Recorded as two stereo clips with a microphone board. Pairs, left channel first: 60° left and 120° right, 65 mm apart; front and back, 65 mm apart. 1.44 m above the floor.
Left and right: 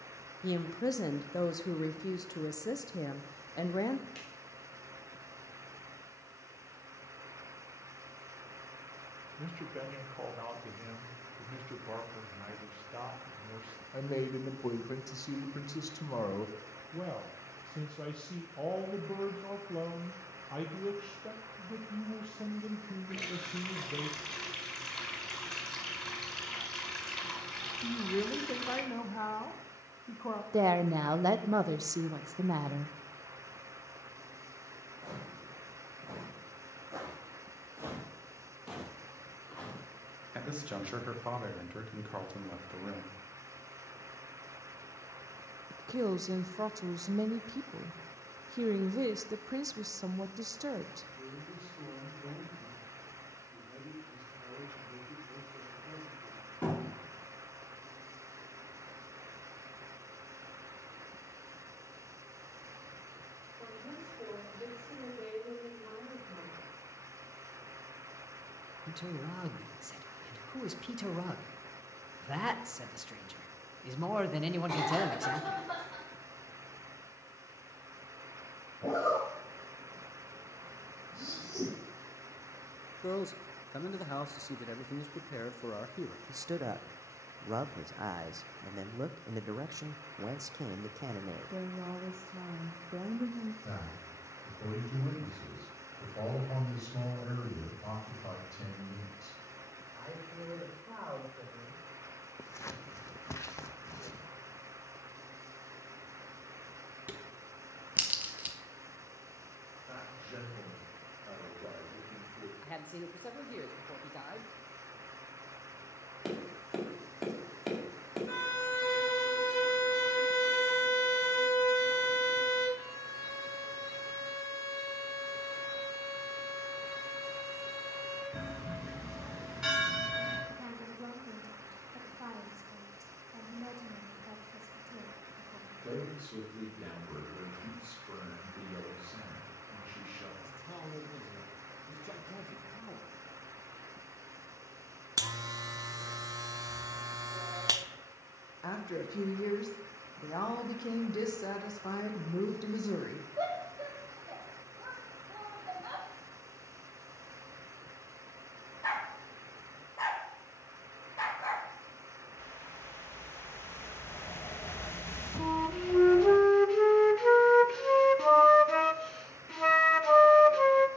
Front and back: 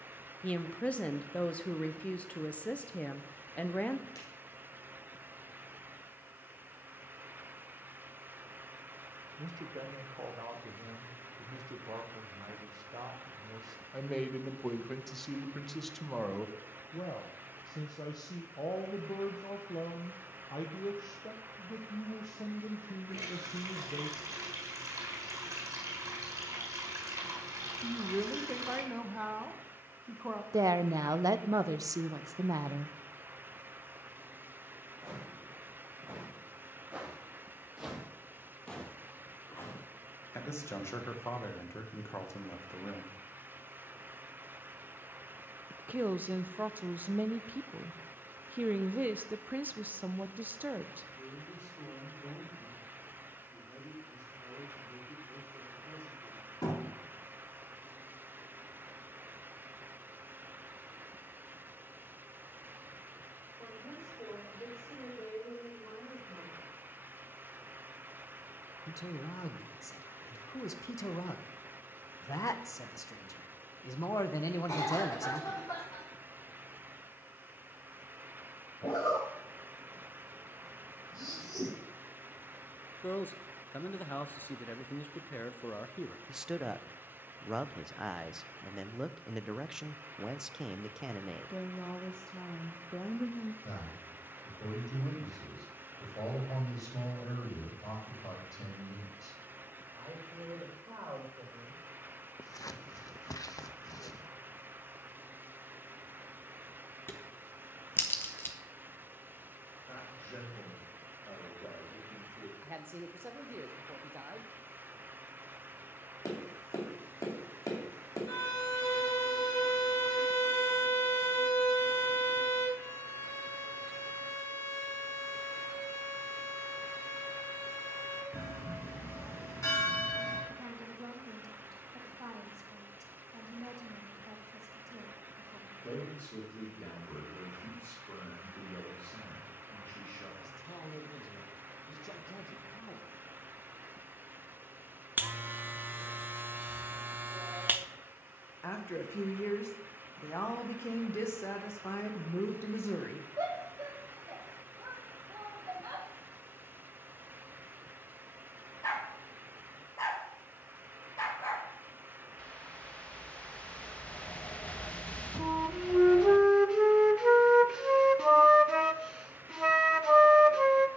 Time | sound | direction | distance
0.4 | a woman speaking | 65° left | 0.7 m
4.2 | a finger snap | 20° right | 4 m
9.4 | a man speaking | 170° left | 1.3 m
13.9 | a man speaking | 85° left | 0.9 m
16.9 | a man speaking | 15° right | 0.9 m
23.1 | a running tap | 145° left | 3.5 m
27.8 | a woman speaking | 105° left | 0.9 m
30.5 | a woman speaking | 150° right | 0.5 m
35.0 | footsteps | 125° right | 4 m
40.3 | a man speaking | 50° right | 1.3 m
45.7 | a woman speaking | 120° right | 0.5 m
51.1 | a man speaking | 55° right | 3.5 m
56.6 | a thud | 5° right | 5.5 m
63.6 | a woman speaking | 40° right | 5 m
68.9 | a man speaking | 40° right | 0.9 m
74.7 | a cough | 35° right | 6.5 m
78.8 | a zipper | 25° left | 4.5 m
83.0 | a man speaking | 50° left | 0.6 m
86.3 | a man speaking | 100° right | 0.5 m
91.5 | a woman speaking | 75° right | 0.6 m
93.6 | a man speaking | 30° left | 4 m
99.9 | a man speaking | 165° right | 3 m
102.4 | scissors | 20° left | 0.5 m
107.1 | a crack | 55° right | 1.0 m
109.9 | a man speaking | 60° right | 3 m
112.6 | a man speaking | 125° left | 1.2 m
116.2 | tapping | 30° right | 2.5 m
118.3 | a violin | 25° left | 5 m
122.8 | a violin | 40° left | 2.5 m
128.3 | a bell | 40° right | 5.5 m
130.5 | a woman speaking | 155° right | 1.9 m
135.8 | a man speaking | 60° right | 3 m
140.4 | a man speaking | 10° left | 1.9 m
145.2 | a buzzer | 120° right | 0.5 m
148.6 | a woman speaking | 50° left | 1.3 m
153.4 | a shout | 145° right | 1.3 m
158.8 | a dog barking | 30° left | 2 m
162.4 | a whoosh | 55° left | 0.7 m
165.4 | a flute | 125° left | 0.6 m